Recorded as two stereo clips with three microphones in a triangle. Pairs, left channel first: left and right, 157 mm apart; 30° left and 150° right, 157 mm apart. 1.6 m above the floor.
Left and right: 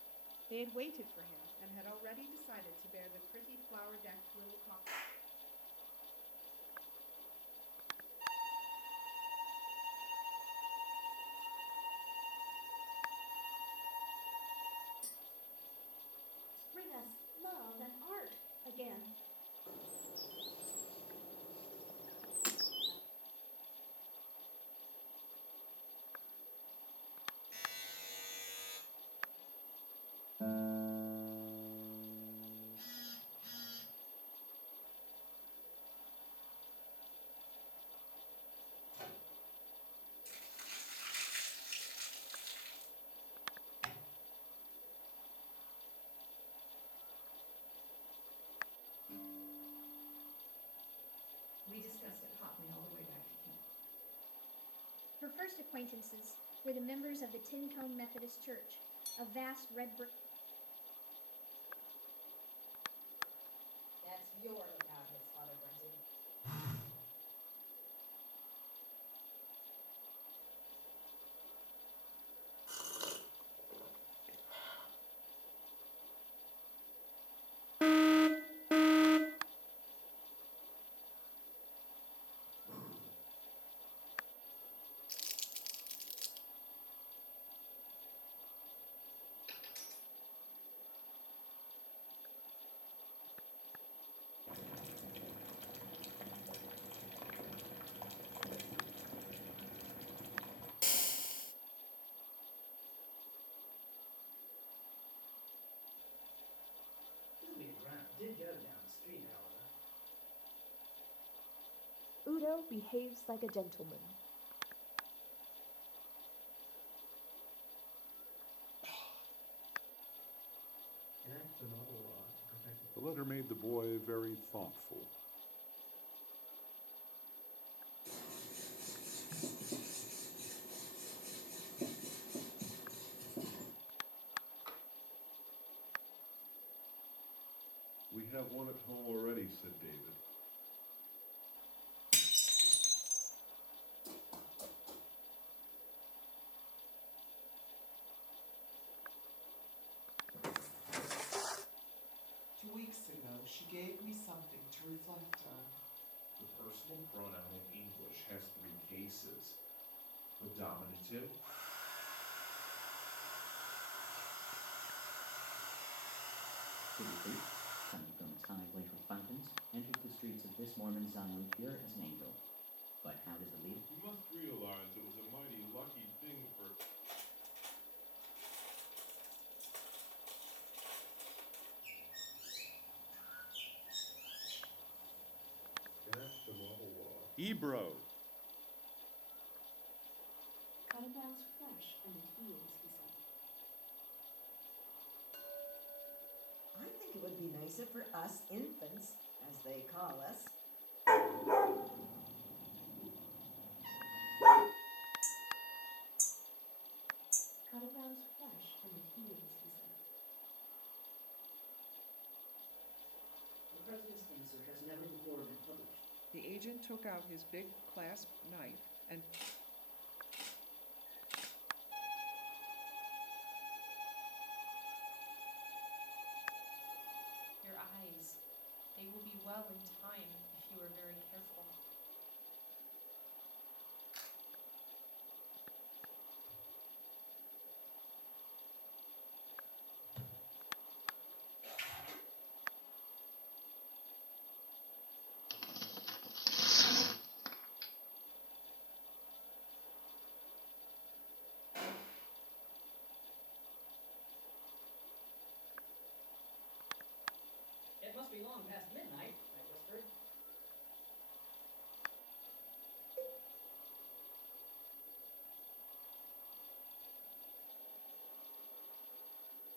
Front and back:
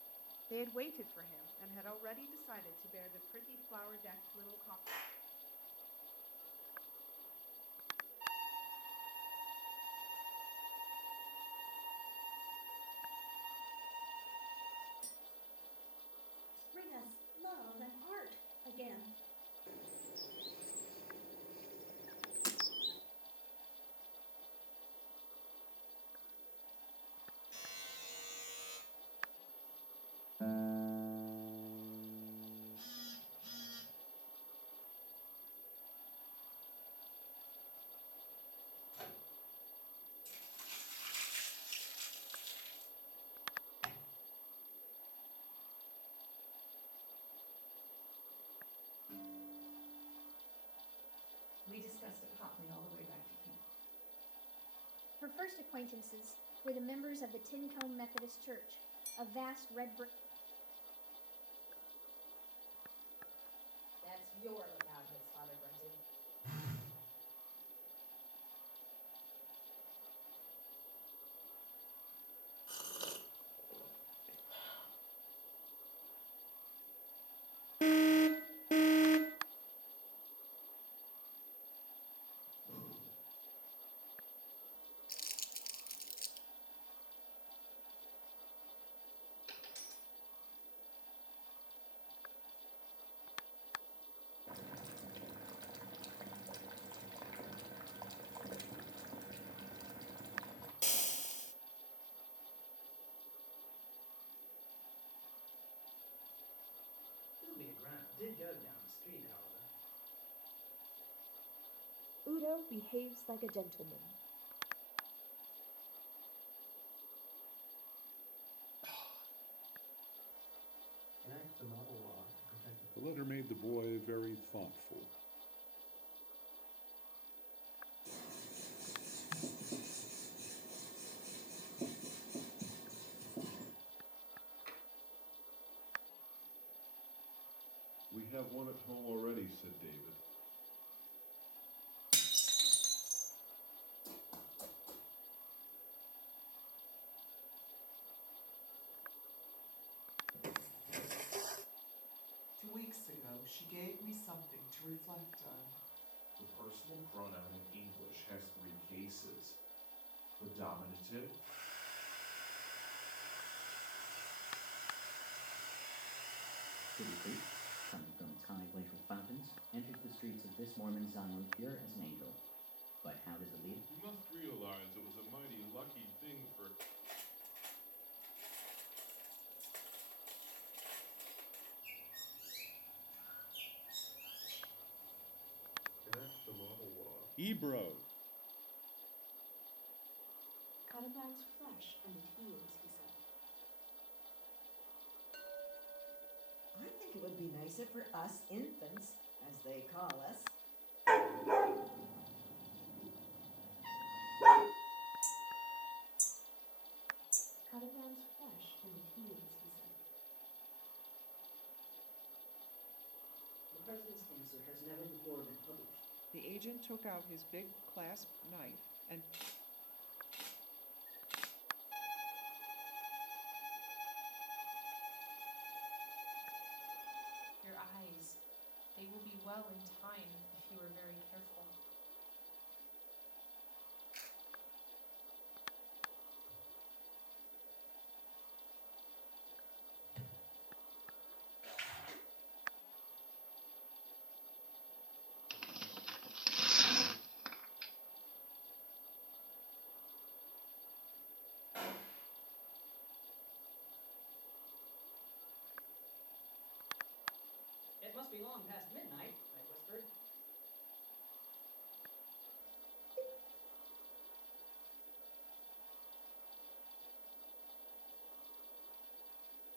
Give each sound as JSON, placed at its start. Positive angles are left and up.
{"t": 0.5, "sound": "a woman speaking", "azimuth_deg": -40, "distance_m": 0.6}
{"t": 4.9, "sound": "a clap", "azimuth_deg": -85, "distance_m": 5.0}
{"t": 8.2, "sound": "a violin", "azimuth_deg": -70, "distance_m": 6.0}
{"t": 15.0, "sound": "tapping", "azimuth_deg": -65, "distance_m": 6.0}
{"t": 16.7, "sound": "a woman speaking", "azimuth_deg": -125, "distance_m": 3.0}
{"t": 19.7, "sound": "a bird", "azimuth_deg": 40, "distance_m": 0.8}
{"t": 22.4, "sound": "breaking glass", "azimuth_deg": -15, "distance_m": 1.1}
{"t": 27.5, "sound": "a buzzer", "azimuth_deg": -85, "distance_m": 7.0}
{"t": 30.4, "sound": "a guitar", "azimuth_deg": -50, "distance_m": 2.5}
{"t": 32.8, "sound": "a phone buzzing", "azimuth_deg": -90, "distance_m": 6.5}
{"t": 38.9, "sound": "a microwave", "azimuth_deg": -60, "distance_m": 5.0}
{"t": 40.2, "sound": "crumpling", "azimuth_deg": -90, "distance_m": 6.5}
{"t": 43.8, "sound": "tapping", "azimuth_deg": -65, "distance_m": 9.0}
{"t": 49.1, "sound": "a guitar", "azimuth_deg": -65, "distance_m": 7.5}
{"t": 51.6, "sound": "a woman speaking", "azimuth_deg": -60, "distance_m": 8.0}
{"t": 55.2, "sound": "a woman speaking", "azimuth_deg": -85, "distance_m": 2.0}
{"t": 59.0, "sound": "a bell", "azimuth_deg": 5, "distance_m": 1.5}
{"t": 64.0, "sound": "a woman speaking", "azimuth_deg": -60, "distance_m": 7.5}
{"t": 66.4, "sound": "a phone buzzing", "azimuth_deg": -125, "distance_m": 3.5}
{"t": 72.7, "sound": "a gasp", "azimuth_deg": -25, "distance_m": 2.5}
{"t": 77.8, "sound": "an alarm", "azimuth_deg": -5, "distance_m": 1.0}
{"t": 82.5, "sound": "breathing", "azimuth_deg": -15, "distance_m": 1.2}
{"t": 85.1, "sound": "crumpling", "azimuth_deg": 10, "distance_m": 0.9}
{"t": 89.5, "sound": "a dropped coin", "azimuth_deg": -75, "distance_m": 10.0}
{"t": 94.5, "sound": "boiling", "azimuth_deg": -100, "distance_m": 1.9}
{"t": 100.8, "sound": "frying", "azimuth_deg": 65, "distance_m": 0.6}
{"t": 107.4, "sound": "a man speaking", "azimuth_deg": -55, "distance_m": 5.0}
{"t": 112.3, "sound": "a woman speaking", "azimuth_deg": 160, "distance_m": 0.5}
{"t": 118.8, "sound": "breathing", "azimuth_deg": -105, "distance_m": 1.0}
{"t": 121.2, "sound": "a man speaking", "azimuth_deg": -70, "distance_m": 10.0}
{"t": 123.0, "sound": "a man speaking", "azimuth_deg": 20, "distance_m": 0.7}
{"t": 128.1, "sound": "scissors", "azimuth_deg": -80, "distance_m": 6.0}
{"t": 134.7, "sound": "tapping", "azimuth_deg": -155, "distance_m": 1.5}
{"t": 138.1, "sound": "a man speaking", "azimuth_deg": -110, "distance_m": 2.5}
{"t": 142.1, "sound": "dishes clattering", "azimuth_deg": -95, "distance_m": 1.3}
{"t": 144.0, "sound": "running footsteps", "azimuth_deg": -35, "distance_m": 4.0}
{"t": 150.3, "sound": "crushing", "azimuth_deg": 180, "distance_m": 0.7}
{"t": 152.6, "sound": "a woman speaking", "azimuth_deg": -45, "distance_m": 4.5}
{"t": 156.4, "sound": "a man speaking", "azimuth_deg": -85, "distance_m": 7.5}
{"t": 161.4, "sound": "a hair dryer", "azimuth_deg": -160, "distance_m": 2.5}
{"t": 166.9, "sound": "a man speaking", "azimuth_deg": -35, "distance_m": 1.7}
{"t": 173.9, "sound": "a man speaking", "azimuth_deg": -60, "distance_m": 4.5}
{"t": 176.8, "sound": "cutlery clinking", "azimuth_deg": -125, "distance_m": 2.0}
{"t": 181.8, "sound": "a bird", "azimuth_deg": -140, "distance_m": 3.5}
{"t": 186.1, "sound": "a man speaking", "azimuth_deg": -70, "distance_m": 6.5}
{"t": 187.4, "sound": "a man speaking", "azimuth_deg": 0, "distance_m": 0.8}
{"t": 190.9, "sound": "a woman speaking", "azimuth_deg": -60, "distance_m": 5.5}
{"t": 195.3, "sound": "a chime", "azimuth_deg": -125, "distance_m": 1.5}
{"t": 196.7, "sound": "a woman speaking", "azimuth_deg": -30, "distance_m": 3.0}
{"t": 201.1, "sound": "a dog barking", "azimuth_deg": 110, "distance_m": 1.1}
{"t": 203.8, "sound": "a trumpet", "azimuth_deg": -50, "distance_m": 4.5}
{"t": 205.2, "sound": "hammering", "azimuth_deg": -90, "distance_m": 2.0}
{"t": 207.7, "sound": "a woman speaking", "azimuth_deg": -70, "distance_m": 8.5}
{"t": 213.7, "sound": "a man speaking", "azimuth_deg": -75, "distance_m": 6.0}
{"t": 216.3, "sound": "a woman speaking", "azimuth_deg": -110, "distance_m": 1.1}
{"t": 219.3, "sound": "a camera shutter", "azimuth_deg": -65, "distance_m": 3.5}
{"t": 221.9, "sound": "a violin", "azimuth_deg": -65, "distance_m": 1.4}
{"t": 227.6, "sound": "a woman speaking", "azimuth_deg": -35, "distance_m": 3.0}
{"t": 234.1, "sound": "a camera shutter", "azimuth_deg": -145, "distance_m": 3.0}
{"t": 236.5, "sound": "a thud", "azimuth_deg": -130, "distance_m": 2.5}
{"t": 241.6, "sound": "a splash", "azimuth_deg": -55, "distance_m": 7.5}
{"t": 245.5, "sound": "tearing paper", "azimuth_deg": 130, "distance_m": 1.0}
{"t": 251.7, "sound": "a gunshot", "azimuth_deg": -70, "distance_m": 6.0}
{"t": 258.0, "sound": "a man speaking", "azimuth_deg": -60, "distance_m": 8.5}
{"t": 263.2, "sound": "a cowbell", "azimuth_deg": -90, "distance_m": 4.0}